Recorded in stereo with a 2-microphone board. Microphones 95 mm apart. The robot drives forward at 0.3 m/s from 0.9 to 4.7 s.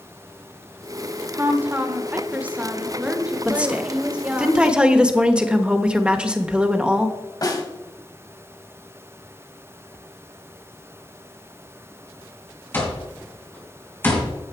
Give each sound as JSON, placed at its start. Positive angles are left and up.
{"t": 1.3, "sound": "a woman speaking", "side_deg": -20, "distance_m": 1.0}
{"t": 3.5, "sound": "a woman speaking", "side_deg": -15, "distance_m": 0.8}
{"t": 7.4, "sound": "a snare drum", "side_deg": 45, "distance_m": 1.5}
{"t": 12.7, "sound": "an alarm clock", "side_deg": 20, "distance_m": 3.0}